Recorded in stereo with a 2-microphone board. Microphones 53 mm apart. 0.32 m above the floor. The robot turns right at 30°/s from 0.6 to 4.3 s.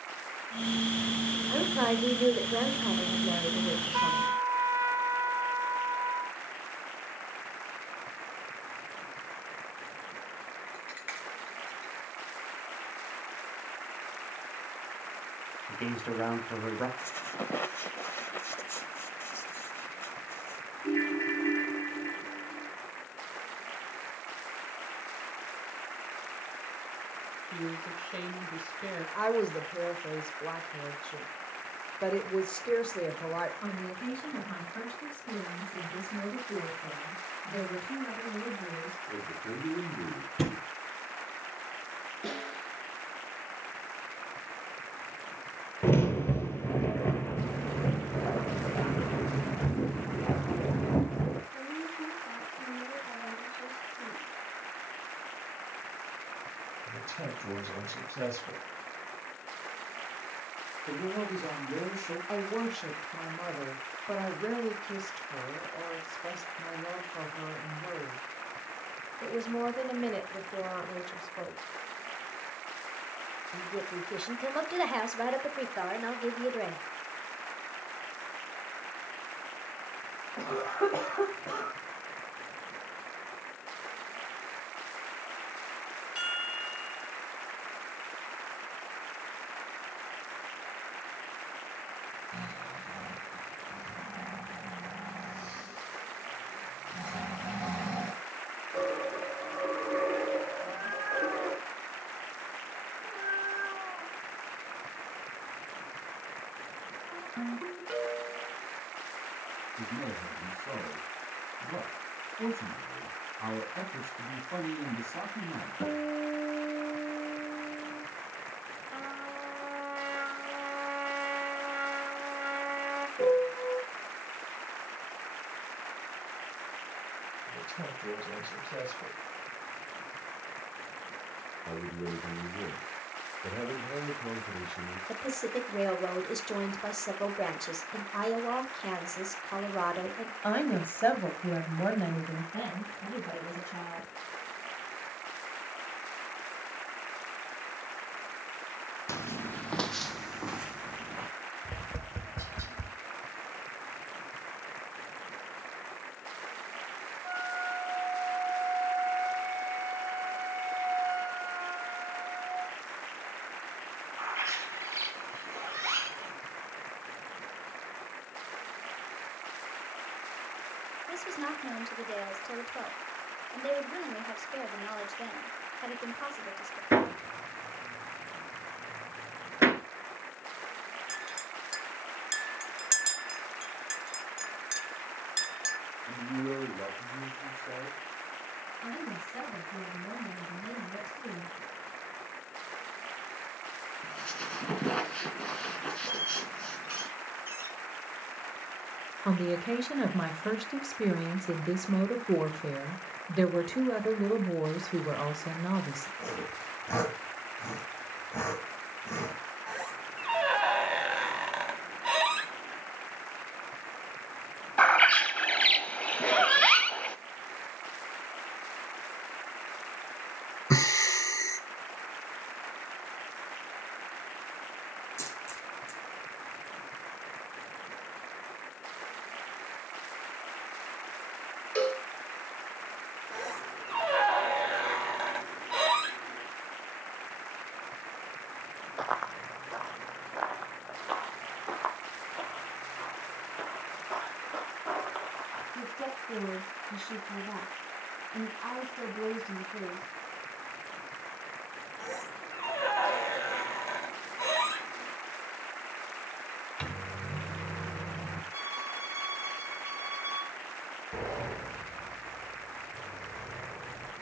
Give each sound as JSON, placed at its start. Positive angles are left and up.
{"t": 1.5, "sound": "a woman speaking", "side_deg": -30, "distance_m": 1.3}
{"t": 3.9, "sound": "a trumpet", "side_deg": -70, "distance_m": 0.6}
{"t": 10.7, "sound": "a rattle", "side_deg": -30, "distance_m": 4.0}
{"t": 15.7, "sound": "a man speaking", "side_deg": 25, "distance_m": 2.0}
{"t": 17.0, "sound": "a squeak", "side_deg": 45, "distance_m": 0.6}
{"t": 20.8, "sound": "a ringtone", "side_deg": 45, "distance_m": 1.6}
{"t": 27.4, "sound": "a woman speaking", "side_deg": -25, "distance_m": 1.9}
{"t": 29.1, "sound": "a woman speaking", "side_deg": 20, "distance_m": 1.0}
{"t": 33.6, "sound": "a woman speaking", "side_deg": 30, "distance_m": 3.5}
{"t": 39.1, "sound": "a man speaking", "side_deg": 65, "distance_m": 4.0}
{"t": 40.4, "sound": "a thud", "side_deg": 0, "distance_m": 4.0}
{"t": 42.2, "sound": "a snare drum", "side_deg": 10, "distance_m": 2.5}
{"t": 45.8, "sound": "a crack", "side_deg": 45, "distance_m": 1.3}
{"t": 51.5, "sound": "a woman speaking", "side_deg": 65, "distance_m": 4.0}
{"t": 56.9, "sound": "a man speaking", "side_deg": -60, "distance_m": 1.9}
{"t": 60.9, "sound": "a man speaking", "side_deg": -75, "distance_m": 4.0}
{"t": 62.3, "sound": "a woman speaking", "side_deg": 0, "distance_m": 1.5}
{"t": 69.2, "sound": "a woman speaking", "side_deg": -5, "distance_m": 1.1}
{"t": 73.5, "sound": "a woman speaking", "side_deg": -15, "distance_m": 1.0}
{"t": 80.4, "sound": "a cough", "side_deg": 45, "distance_m": 1.7}
{"t": 86.2, "sound": "a chime", "side_deg": -20, "distance_m": 3.5}
{"t": 92.3, "sound": "snoring", "side_deg": -25, "distance_m": 3.0}
{"t": 98.7, "sound": "a dropped coin", "side_deg": -20, "distance_m": 2.5}
{"t": 100.5, "sound": "a cat meowing", "side_deg": -65, "distance_m": 3.5}
{"t": 107.4, "sound": "a ringtone", "side_deg": -25, "distance_m": 1.3}
{"t": 109.8, "sound": "a man speaking", "side_deg": -55, "distance_m": 2.0}
{"t": 115.8, "sound": "a guitar", "side_deg": 70, "distance_m": 2.5}
{"t": 118.9, "sound": "a trumpet", "side_deg": -30, "distance_m": 1.4}
{"t": 123.2, "sound": "a piano", "side_deg": 50, "distance_m": 2.0}
{"t": 127.5, "sound": "a man speaking", "side_deg": -30, "distance_m": 5.0}
{"t": 131.7, "sound": "a man speaking", "side_deg": -15, "distance_m": 1.0}
{"t": 135.1, "sound": "a woman speaking", "side_deg": 10, "distance_m": 1.4}
{"t": 140.4, "sound": "a woman speaking", "side_deg": 35, "distance_m": 1.5}
{"t": 142.5, "sound": "a woman speaking", "side_deg": 50, "distance_m": 4.5}
{"t": 149.1, "sound": "footsteps", "side_deg": 60, "distance_m": 0.7}
{"t": 151.7, "sound": "tapping", "side_deg": -60, "distance_m": 0.8}
{"t": 157.2, "sound": "a flute", "side_deg": -60, "distance_m": 0.6}
{"t": 164.2, "sound": "a bird", "side_deg": -60, "distance_m": 1.5}
{"t": 171.1, "sound": "a woman speaking", "side_deg": 0, "distance_m": 1.0}
{"t": 176.9, "sound": "hammering", "side_deg": -50, "distance_m": 1.1}
{"t": 181.1, "sound": "a clink", "side_deg": -15, "distance_m": 1.1}
{"t": 186.1, "sound": "a man speaking", "side_deg": -45, "distance_m": 4.0}
{"t": 188.8, "sound": "a woman speaking", "side_deg": -10, "distance_m": 5.0}
{"t": 194.0, "sound": "a squeak", "side_deg": 20, "distance_m": 1.9}
{"t": 196.1, "sound": "a squeak", "side_deg": -45, "distance_m": 1.0}
{"t": 199.2, "sound": "a woman speaking", "side_deg": 0, "distance_m": 1.0}
{"t": 206.2, "sound": "sawing", "side_deg": 50, "distance_m": 2.5}
{"t": 209.7, "sound": "a squeak", "side_deg": -15, "distance_m": 1.4}
{"t": 214.8, "sound": "a bird", "side_deg": 25, "distance_m": 0.5}
{"t": 220.7, "sound": "breathing", "side_deg": 85, "distance_m": 0.6}
{"t": 225.2, "sound": "a dropped coin", "side_deg": 55, "distance_m": 3.0}
{"t": 231.8, "sound": "a cowbell", "side_deg": 25, "distance_m": 1.3}
{"t": 233.3, "sound": "a squeak", "side_deg": -15, "distance_m": 3.0}
{"t": 239.0, "sound": "running footsteps", "side_deg": 0, "distance_m": 0.7}
{"t": 245.8, "sound": "a woman speaking", "side_deg": -10, "distance_m": 2.5}
{"t": 252.0, "sound": "a squeak", "side_deg": 75, "distance_m": 2.0}
{"t": 256.8, "sound": "a microwave", "side_deg": 20, "distance_m": 0.8}
{"t": 258.5, "sound": "a violin", "side_deg": -50, "distance_m": 2.5}
{"t": 261.1, "sound": "a sliding door", "side_deg": -75, "distance_m": 4.0}